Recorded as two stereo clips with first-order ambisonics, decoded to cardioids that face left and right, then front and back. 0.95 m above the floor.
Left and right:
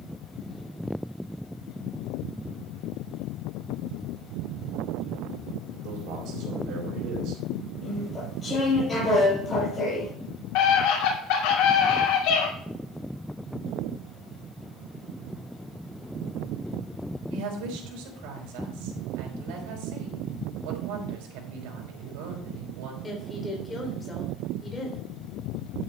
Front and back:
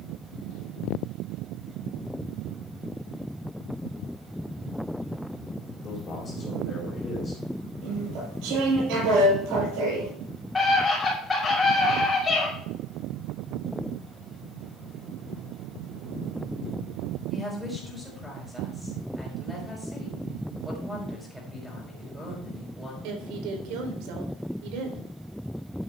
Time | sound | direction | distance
5.8 | a man speaking | 70° right | 4 m
7.8 | chewing | 165° left | 6 m
10.6 | a scream | 80° left | 3 m
17.3 | a woman speaking | 90° right | 5 m
23.0 | a woman speaking | 165° left | 3 m